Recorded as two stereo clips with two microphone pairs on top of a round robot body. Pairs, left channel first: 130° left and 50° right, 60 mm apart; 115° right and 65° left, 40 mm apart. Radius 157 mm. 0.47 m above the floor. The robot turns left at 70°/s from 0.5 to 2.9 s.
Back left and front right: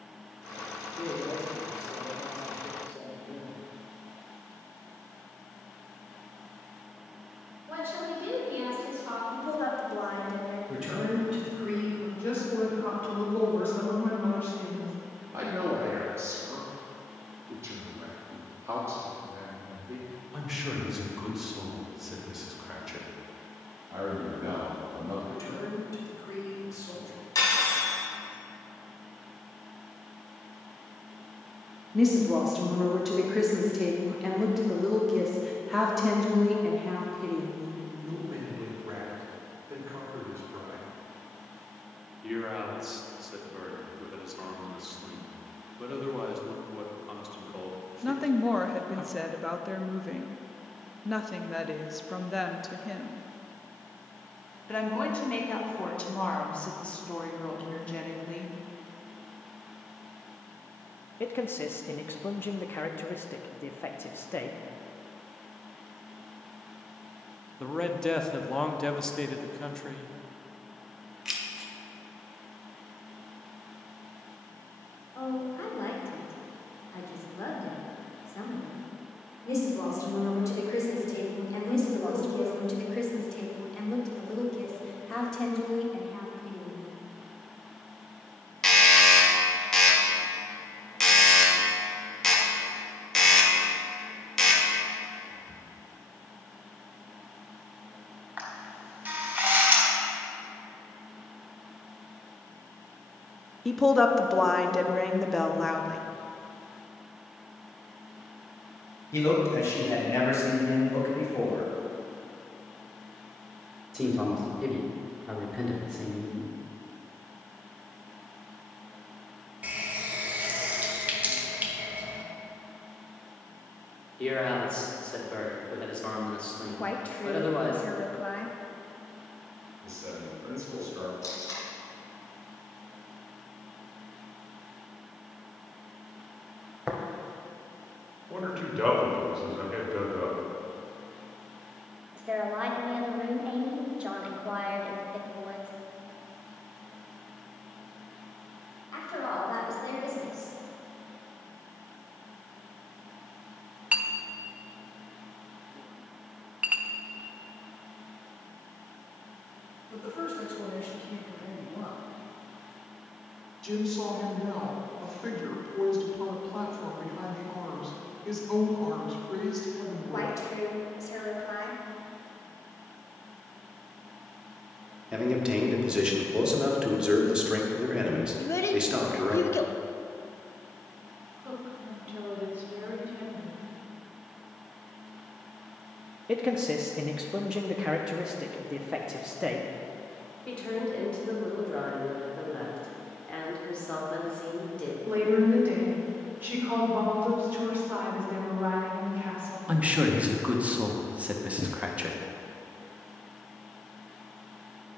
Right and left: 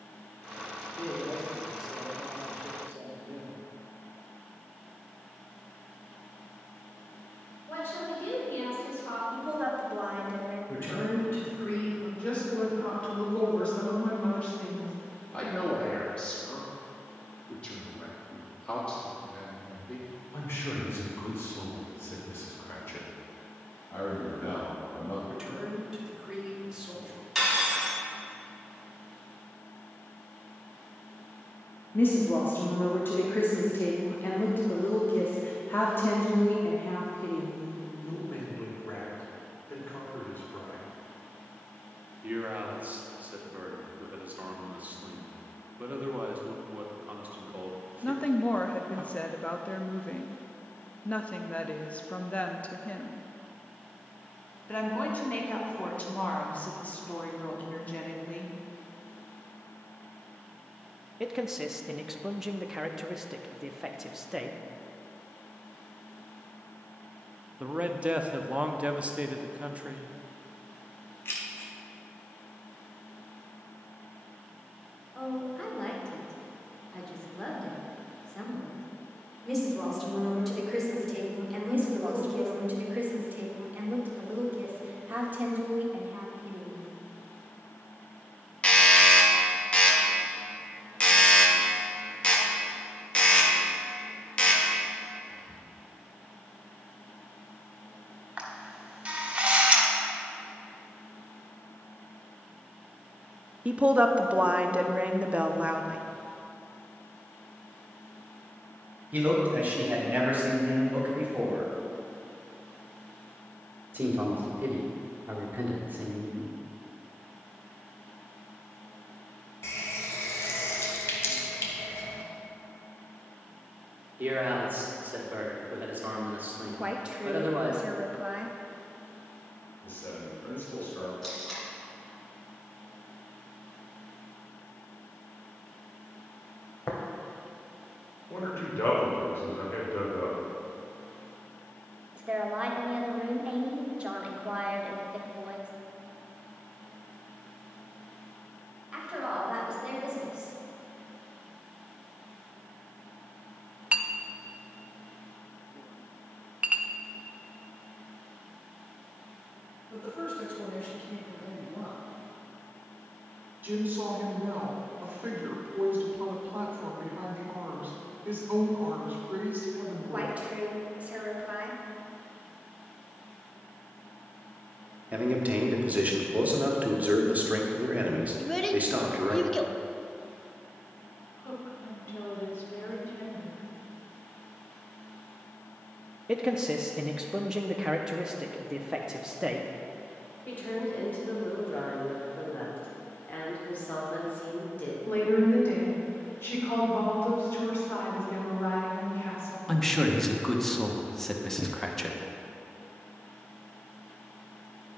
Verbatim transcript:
Sì, adesso sto lavorando in un'associazione civile. People left blind and then returned to the creek or just forgot to look over some of my mother's things. I know I am a sinner. Would you let me out of the man Wendy? I'm sure he's a good soul, said Missus Cratchit. I remember now. My mother returned to the creek and soldier. Missus Ralston went over to the Christmas table and looked at the little gifts, half tenderly and half pityingly. The old man blinked rapidly, then conquered his pride. "Dear Alice," said Bert, who had his arm in a sling, but otherwise looked what Conniston called fit. Nothing more had been said about their moving. Nothing, that is, from them to him. "But I'm going to make up for it tomorrow," said the Story Girl energetically. It consists in expunging the characteristic of the effective state. The Red Death had long devastated the country. Oh, I liked it. I just loved it. Some of it. Missus Ralston went over to the Christmas table and Missus Ralston went over to the Christmas table and looked at the little gifts, half tenderly and half pityingly. He pulled up the blind and rang the bell loudly. He looked as she had never seen him look before. It seems almost a pity. I repented the same evening. "Dear Alice," said Bert, who had his arm in a sling. "Quite true," but otherwise... was her reply. "Is that in the principal's car?" One or two Dublin places I'll get dug up. "Is there a light in the other room, Amy?" John inquired in a thick voice. After all, that was their business. But the first explanation came from Andy Munn. Jim saw him now, a figure poised upon a platform behind the arms, his own arms raised heavenward. "Quite true," was her reply. Having obtained a position close enough to observe the strength of their enemies, they stopped erect. "Cook until it is very tender." It consists in expunging the characteristic of the effective state. He turned into the little drawing room at the left, and herself unseen did. Later in the day, she called Bubbleloops to her side as they were riding in the castle. "I'm sure he's a good soul," said Missus Cratchit.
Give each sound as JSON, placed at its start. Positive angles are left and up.
{"t": 1.0, "sound": "a man speaking", "azimuth_deg": -160, "distance_m": 1.7}
{"t": 7.7, "sound": "a woman speaking", "azimuth_deg": -105, "distance_m": 3.0}
{"t": 9.3, "sound": "a woman speaking", "azimuth_deg": 115, "distance_m": 1.6}
{"t": 10.7, "sound": "a man speaking", "azimuth_deg": -130, "distance_m": 2.5}
{"t": 12.0, "sound": "a woman speaking", "azimuth_deg": -175, "distance_m": 3.5}
{"t": 15.3, "sound": "a man speaking", "azimuth_deg": -60, "distance_m": 1.7}
{"t": 20.3, "sound": "a man speaking", "azimuth_deg": -135, "distance_m": 2.0}
{"t": 23.9, "sound": "a man speaking", "azimuth_deg": -85, "distance_m": 3.0}
{"t": 25.3, "sound": "a man speaking", "azimuth_deg": 135, "distance_m": 3.0}
{"t": 27.4, "sound": "cutlery clinking", "azimuth_deg": 155, "distance_m": 3.0}
{"t": 31.9, "sound": "a woman speaking", "azimuth_deg": -135, "distance_m": 1.1}
{"t": 38.0, "sound": "a man speaking", "azimuth_deg": -90, "distance_m": 2.5}
{"t": 42.2, "sound": "a man speaking", "azimuth_deg": 35, "distance_m": 1.5}
{"t": 48.0, "sound": "a woman speaking", "azimuth_deg": -135, "distance_m": 0.7}
{"t": 54.7, "sound": "a woman speaking", "azimuth_deg": -165, "distance_m": 1.5}
{"t": 61.2, "sound": "a man speaking", "azimuth_deg": 120, "distance_m": 0.7}
{"t": 67.6, "sound": "a man speaking", "azimuth_deg": 55, "distance_m": 0.9}
{"t": 71.2, "sound": "keys jangling", "azimuth_deg": -135, "distance_m": 1.4}
{"t": 75.2, "sound": "a woman speaking", "azimuth_deg": 170, "distance_m": 1.8}
{"t": 79.5, "sound": "a woman speaking", "azimuth_deg": 155, "distance_m": 2.5}
{"t": 81.7, "sound": "a woman speaking", "azimuth_deg": 50, "distance_m": 1.7}
{"t": 88.6, "sound": "a doorbell", "azimuth_deg": -155, "distance_m": 1.7}
{"t": 95.3, "sound": "whispering", "azimuth_deg": 160, "distance_m": 0.9}
{"t": 98.4, "sound": "a camera shutter", "azimuth_deg": 10, "distance_m": 1.3}
{"t": 103.7, "sound": "a woman speaking", "azimuth_deg": 40, "distance_m": 0.9}
{"t": 109.1, "sound": "a man speaking", "azimuth_deg": 95, "distance_m": 2.5}
{"t": 113.9, "sound": "a man speaking", "azimuth_deg": 40, "distance_m": 2.0}
{"t": 119.6, "sound": "a running tap", "azimuth_deg": -115, "distance_m": 1.1}
{"t": 124.2, "sound": "a man speaking", "azimuth_deg": 60, "distance_m": 2.0}
{"t": 126.7, "sound": "a woman speaking", "azimuth_deg": 80, "distance_m": 0.9}
{"t": 129.8, "sound": "a man speaking", "azimuth_deg": -85, "distance_m": 3.5}
{"t": 131.2, "sound": "tape being pulled", "azimuth_deg": 165, "distance_m": 2.0}
{"t": 136.9, "sound": "tapping", "azimuth_deg": -135, "distance_m": 0.9}
{"t": 138.3, "sound": "a man speaking", "azimuth_deg": -130, "distance_m": 2.0}
{"t": 142.2, "sound": "a woman speaking", "azimuth_deg": 15, "distance_m": 1.6}
{"t": 148.9, "sound": "a woman speaking", "azimuth_deg": 130, "distance_m": 2.5}
{"t": 153.9, "sound": "a clink", "azimuth_deg": 15, "distance_m": 0.7}
{"t": 159.9, "sound": "a woman speaking", "azimuth_deg": -170, "distance_m": 3.0}
{"t": 163.6, "sound": "a woman speaking", "azimuth_deg": 45, "distance_m": 2.5}
{"t": 170.1, "sound": "a woman speaking", "azimuth_deg": 110, "distance_m": 1.8}
{"t": 175.1, "sound": "a man speaking", "azimuth_deg": 25, "distance_m": 1.5}
{"t": 178.4, "sound": "a child speaking", "azimuth_deg": 165, "distance_m": 0.8}
{"t": 181.4, "sound": "a woman speaking", "azimuth_deg": -110, "distance_m": 2.0}
{"t": 186.3, "sound": "a man speaking", "azimuth_deg": 15, "distance_m": 0.8}
{"t": 190.5, "sound": "a woman speaking", "azimuth_deg": -160, "distance_m": 1.6}
{"t": 195.1, "sound": "a woman speaking", "azimuth_deg": -105, "distance_m": 2.0}
{"t": 199.7, "sound": "a man speaking", "azimuth_deg": -30, "distance_m": 1.2}
{"t": 201.6, "sound": "a thud", "azimuth_deg": -50, "distance_m": 0.5}